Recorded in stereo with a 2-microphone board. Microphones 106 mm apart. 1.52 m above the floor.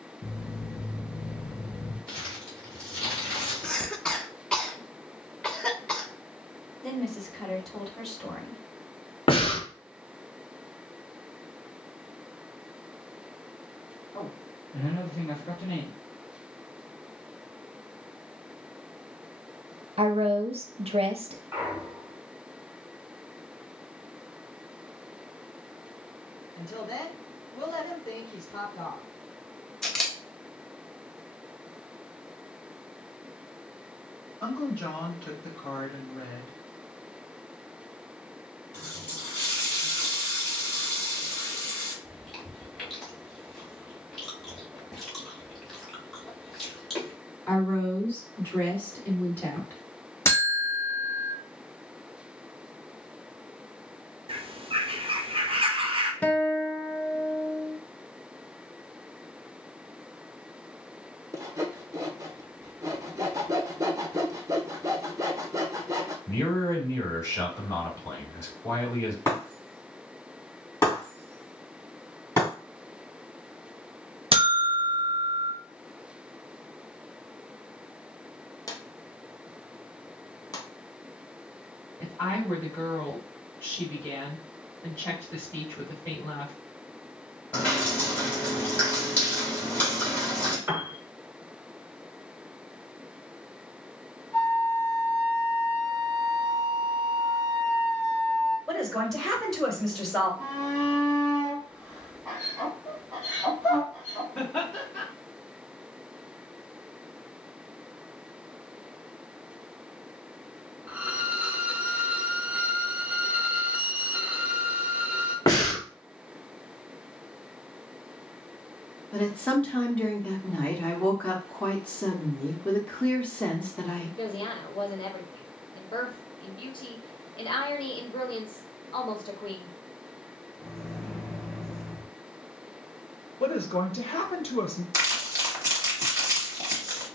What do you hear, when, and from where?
0.2 s footsteps: 30° left (ahead or behind), 1.8 m; by 2.0 s 20° left (ahead or behind), 1.7 m
2.1 s crumpling: 10° left (ahead or behind), 2.5 m
3.6 s a cough: 10° left (ahead or behind), 0.9 m
6.8 s a woman speaking: 5° left (ahead or behind), 1.9 m
9.3 s breathing: 55° left (ahead or behind), 0.7 m
14.1 s a man speaking: 30° left (ahead or behind), 1.2 m
20.0 s a woman speaking: 70° right (ahead or behind), 0.7 m
21.5 s a clunk: 20° right (ahead or behind), 1.2 m
26.6 s a woman speaking: 35° left (ahead or behind), 2 m
29.8 s a camera shutter: 5° left (ahead or behind), 0.9 m
34.4 s a woman speaking: 10° left (ahead or behind), 3 m
38.7 s a running tap: 20° left (ahead or behind), 2 m
42.0 s chewing: 5° left (ahead or behind), 1.8 m
47.5 s a woman speaking: 20° left (ahead or behind), 2 m
50.2 s a buzzer: 25° left (ahead or behind), 1.2 m
54.3 s a bird: 55° right (ahead or behind), 0.5 m
56.2 s a guitar: 10° left (ahead or behind), 0.5 m
61.3 s sawing: 30° right (ahead or behind), 0.6 m
66.3 s a man speaking: 25° left (ahead or behind), 2.5 m
69.3 s breaking glass: 20° left (ahead or behind), 3 m
74.3 s a buzzer: 60° right (ahead or behind), 0.6 m
78.7 s a drawer: 35° left (ahead or behind), 0.9 m
82.0 s a woman speaking: 25° left (ahead or behind), 2.5 m
87.5 s dripping: 15° left (ahead or behind), 3 m
90.7 s a piano: 20° right (ahead or behind), 0.8 m
94.3 s a flute: 20° left (ahead or behind), 1.2 m
98.7 s a woman speaking: 5° left (ahead or behind), 1.9 m
100.4 s a shout: 5° right (ahead or behind), 1.9 m
104.3 s laughter: 10° left (ahead or behind), 1.8 m
110.9 s a violin: 15° right (ahead or behind), 0.5 m
115.5 s breathing: 35° left (ahead or behind), 0.9 m
119.1 s a woman speaking: 15° left (ahead or behind), 1.1 m
124.2 s a woman speaking: 50° left (ahead or behind), 1.0 m
130.6 s a microwave: 5° left (ahead or behind), 0.7 m
133.4 s a woman speaking: 65° left (ahead or behind), 0.9 m
134.9 s crumpling: 30° right (ahead or behind), 1.5 m